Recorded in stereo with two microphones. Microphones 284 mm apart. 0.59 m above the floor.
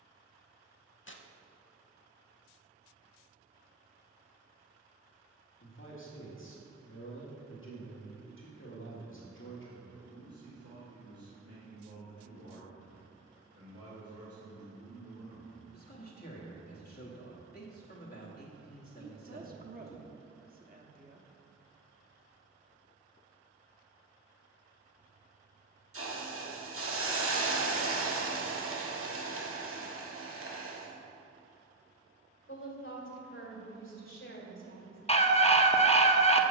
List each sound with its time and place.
1.1 s tearing paper: 45° left (ahead or behind), 0.7 m
5.6 s a man speaking: 45° left (ahead or behind), 1.6 m
9.9 s a man speaking: 55° right (ahead or behind), 2.0 m
15.7 s a man speaking: 35° left (ahead or behind), 1.3 m
19.0 s a woman speaking: 30° right (ahead or behind), 0.9 m
25.9 s a hiss: 50° right (ahead or behind), 1.5 m
32.5 s a woman speaking: 45° left (ahead or behind), 2 m
35.1 s a scream: 20° left (ahead or behind), 0.7 m